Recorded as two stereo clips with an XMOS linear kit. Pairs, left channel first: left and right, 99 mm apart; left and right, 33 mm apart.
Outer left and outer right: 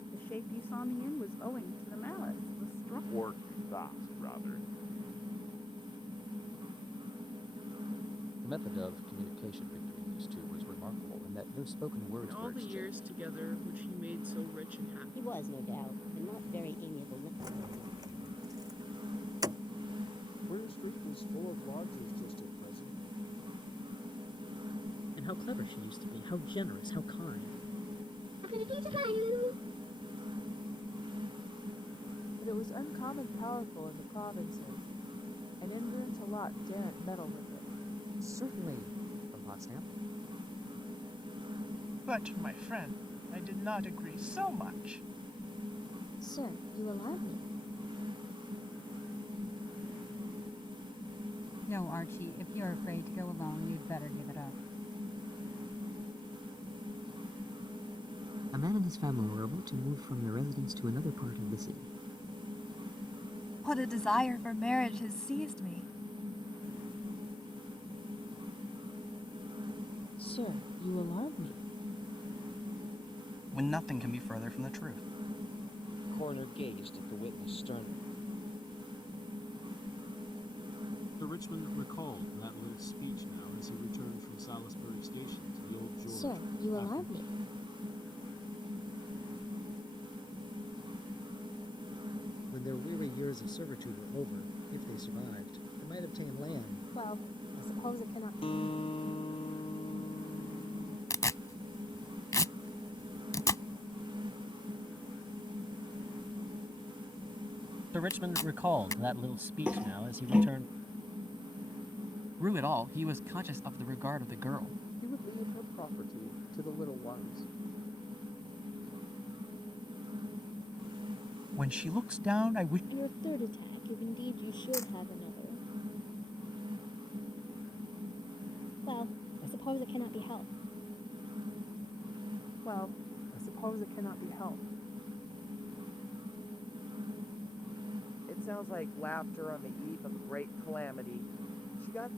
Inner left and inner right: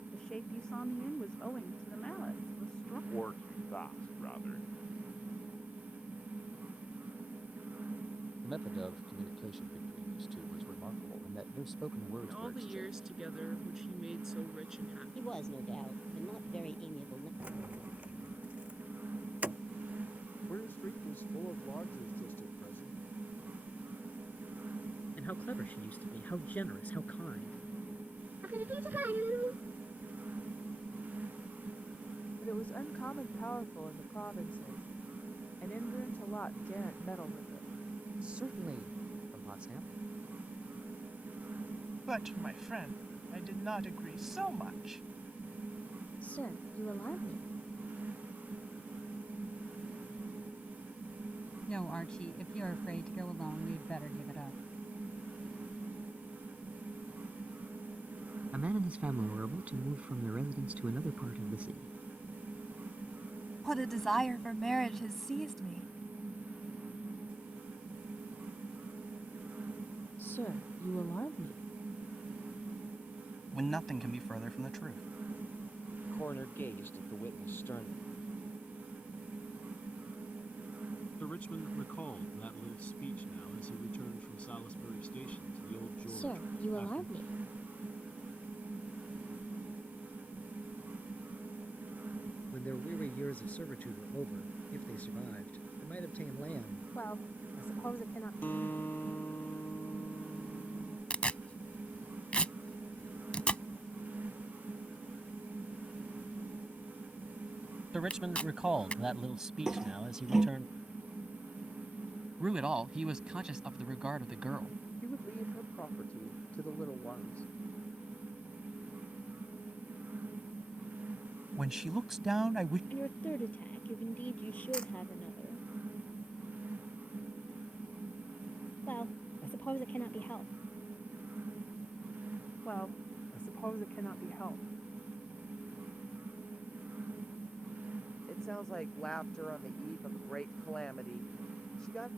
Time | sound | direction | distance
0.1 | a woman speaking | 20° left (ahead or behind) | ?
3.1 | a man speaking | 35° left (ahead or behind) | ?
8.4 | a man speaking | 5° right (ahead or behind) | ?
12.2 | a woman speaking | 15° right (ahead or behind) | ?
15.2 | a woman speaking | 25° left (ahead or behind) | ?
17.4 | keys jangling | 40° right (ahead or behind) | ?
20.5 | a man speaking | 70° left (ahead or behind) | ?
25.2 | a man speaking | 55° left (ahead or behind) | ?
28.4 | singing | 65° right (ahead or behind) | ?
32.4 | a woman speaking | 45° left (ahead or behind) | ?
38.2 | a man speaking | 30° right (ahead or behind) | ?
42.1 | a woman speaking | 10° right (ahead or behind) | ?
46.2 | a woman speaking | 45° left (ahead or behind) | ?
51.7 | a woman speaking | 30° left (ahead or behind) | ?
58.5 | a man speaking | 45° right (ahead or behind) | ?
63.6 | a woman speaking | 5° left (ahead or behind) | ?
70.2 | a woman speaking | 75° left (ahead or behind) | ?
73.5 | a man speaking | centre (ahead or behind) | ?
76.0 | a man speaking | 75° left (ahead or behind) | ?
81.2 | a man speaking | 45° left (ahead or behind) | ?
86.1 | a woman speaking | 40° left (ahead or behind) | ?
92.5 | a man speaking | 45° left (ahead or behind) | ?
97.0 | a woman speaking | 65° left (ahead or behind) | ?
98.4 | a guitar | 70° left (ahead or behind) | ?
101.1 | tearing paper | 35° left (ahead or behind) | ?
107.9 | a man speaking | 20° right (ahead or behind) | ?
109.7 | a toilet flushing | 10° right (ahead or behind) | ?
112.4 | a man speaking | 25° right (ahead or behind) | ?
115.0 | a woman speaking | 45° left (ahead or behind) | ?
121.6 | a man speaking | 10° right (ahead or behind) | ?
122.9 | a woman speaking | 50° left (ahead or behind) | ?
124.7 | a camera shutter | 30° left (ahead or behind) | ?
128.9 | a woman speaking | 55° left (ahead or behind) | ?
132.7 | a woman speaking | 40° left (ahead or behind) | ?
138.3 | a woman speaking | 15° left (ahead or behind) | ?